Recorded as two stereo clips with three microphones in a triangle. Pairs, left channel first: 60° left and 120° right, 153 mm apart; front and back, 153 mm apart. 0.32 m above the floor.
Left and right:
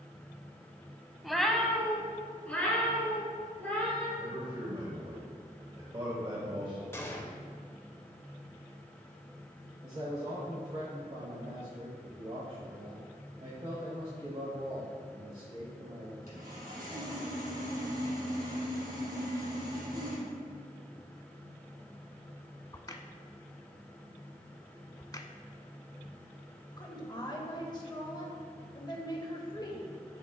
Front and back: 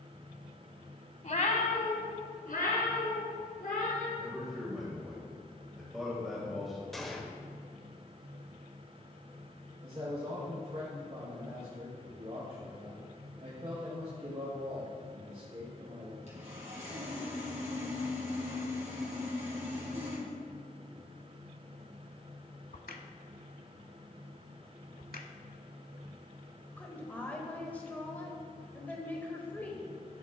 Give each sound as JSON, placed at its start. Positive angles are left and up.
{"t": 1.2, "sound": "a cat meowing", "azimuth_deg": -30, "distance_m": 0.8}
{"t": 4.2, "sound": "a man speaking", "azimuth_deg": -90, "distance_m": 1.4}
{"t": 6.9, "sound": "a gunshot", "azimuth_deg": 85, "distance_m": 0.9}
{"t": 9.8, "sound": "a man speaking", "azimuth_deg": -145, "distance_m": 1.6}
{"t": 16.3, "sound": "sawing", "azimuth_deg": -140, "distance_m": 3.0}
{"t": 22.7, "sound": "a crack", "azimuth_deg": -5, "distance_m": 0.6}
{"t": 26.8, "sound": "a woman speaking", "azimuth_deg": 65, "distance_m": 1.3}